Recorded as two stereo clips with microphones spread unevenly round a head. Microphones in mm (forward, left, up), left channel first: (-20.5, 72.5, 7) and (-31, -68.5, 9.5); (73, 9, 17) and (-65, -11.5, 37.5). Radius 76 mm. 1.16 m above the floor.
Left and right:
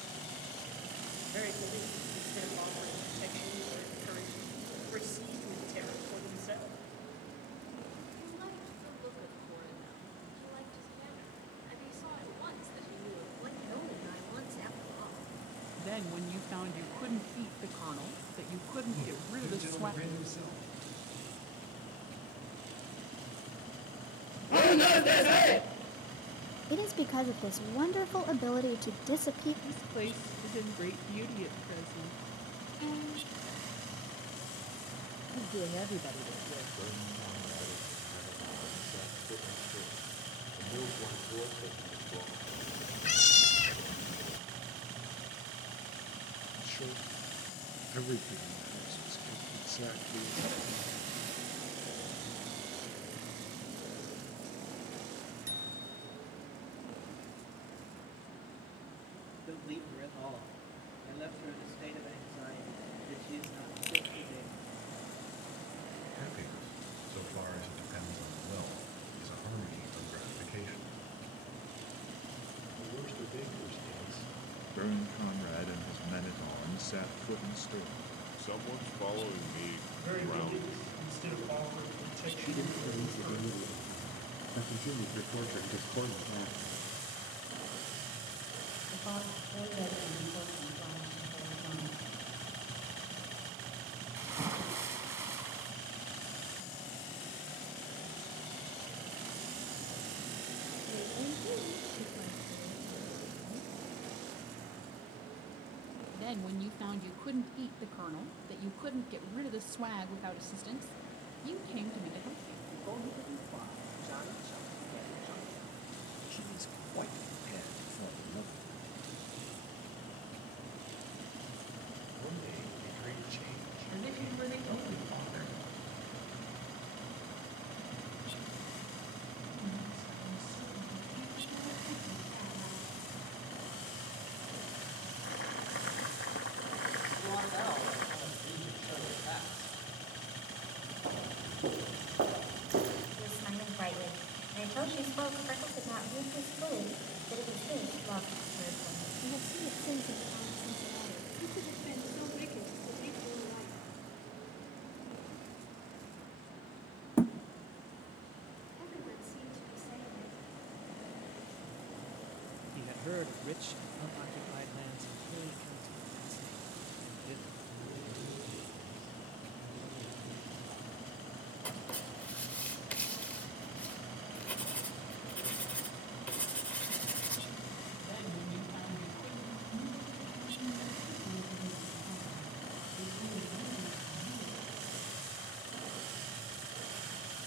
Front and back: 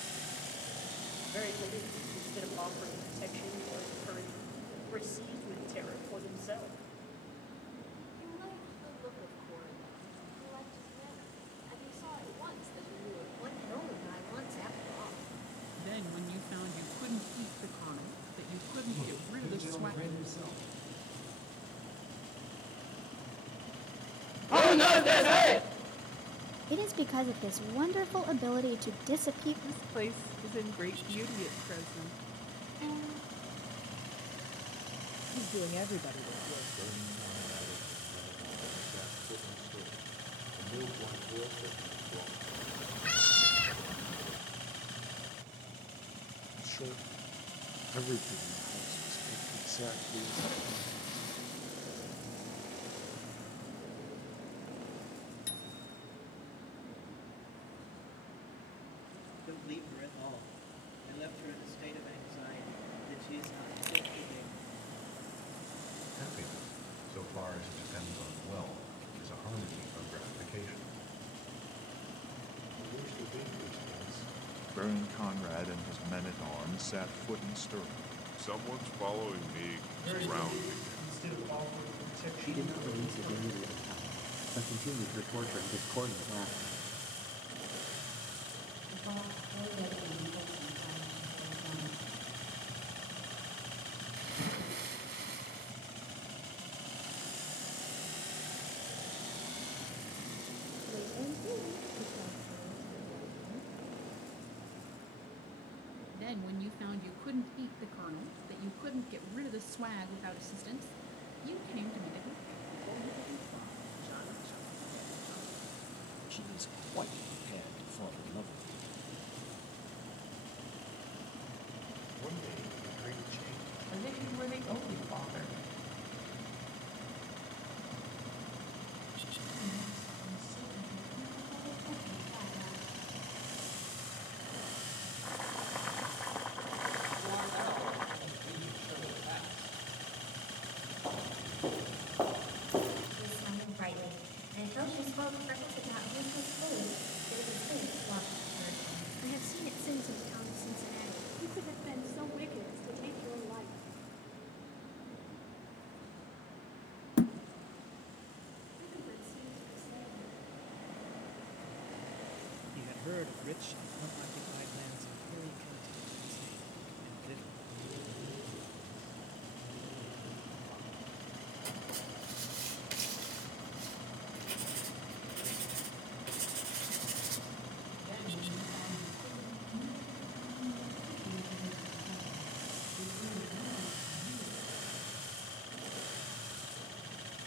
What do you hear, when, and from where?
1.3 s a man speaking: 75° right, 6 m
8.1 s a woman speaking: 100° right, 4.5 m
13.4 s a woman speaking: 80° right, 5.5 m
15.8 s a woman speaking: 170° right, 1.0 m
18.9 s a man speaking: 120° right, 9.5 m
24.5 s a shout: 85° left, 0.9 m
26.7 s a woman speaking: 130° left, 0.7 m
29.6 s a woman speaking: 75° left, 0.9 m
32.8 s a violin: 140° left, 3.5 m
35.3 s a woman speaking: 20° left, 0.6 m
36.8 s a man speaking: 145° left, 4 m
42.5 s a cat meowing: 95° left, 0.5 m
46.5 s a man speaking: 75° left, 1.0 m
50.2 s a splash: 50° right, 2.5 m
55.5 s a bicycle bell: 25° right, 2.5 m
59.5 s a man speaking: 15° right, 3 m
63.4 s a pop: 120° left, 5.5 m
66.2 s a man speaking: 90° right, 6 m
72.8 s a man speaking: 170° left, 4.5 m
74.8 s a man speaking: 95° left, 1.2 m
78.4 s a man speaking: 95° left, 0.5 m
80.0 s a man speaking: 135° right, 7 m
82.4 s a man speaking: 105° left, 2.5 m
88.9 s a woman speaking: 160° left, 5.5 m
94.2 s a splash: 165° right, 2.5 m
100.9 s a woman speaking: 105° right, 1.9 m
106.1 s a woman speaking: 150° right, 1.6 m
112.7 s a man speaking: 155° right, 1.8 m
116.3 s a man speaking: 55° left, 1.4 m
122.2 s a man speaking: 70° right, 6 m
123.9 s a woman speaking: 80° right, 6 m
129.5 s a woman speaking: 110° right, 7.5 m
135.2 s chopping: 95° left, 0.9 m
137.2 s a man speaking: 145° left, 9 m
141.0 s footsteps: 95° right, 5 m; by 143.1 s 100° right, 3 m
143.2 s a woman speaking: 170° left, 6.5 m
149.2 s a woman speaking: 25° left, 2 m
151.4 s a woman speaking: 115° left, 4 m
157.2 s a thud: 10° left, 0.9 m
158.8 s a woman speaking: straight behind, 9.5 m
162.8 s a man speaking: 135° right, 0.8 m
167.7 s a man speaking: 135° right, 8.5 m
171.7 s writing: 165° left, 4 m
178.0 s a woman speaking: 135° left, 6.5 m
179.7 s a woman speaking: 155° right, 9.5 m